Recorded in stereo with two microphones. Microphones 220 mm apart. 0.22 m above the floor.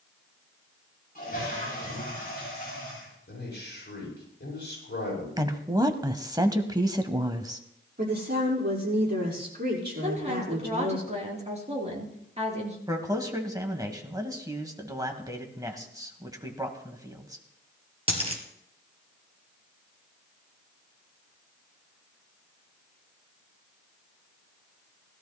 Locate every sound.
1.1 s a toilet flushing: 40° left (ahead or behind), 9.5 m
3.3 s a man speaking: 50° left (ahead or behind), 8 m
5.4 s a woman speaking: 20° right (ahead or behind), 0.9 m
8.0 s a woman speaking: 50° right (ahead or behind), 6 m
10.0 s a woman speaking: 30° right (ahead or behind), 4 m
12.9 s a man speaking: 15° right (ahead or behind), 1.5 m
18.1 s a dropped coin: 25° right (ahead or behind), 2.5 m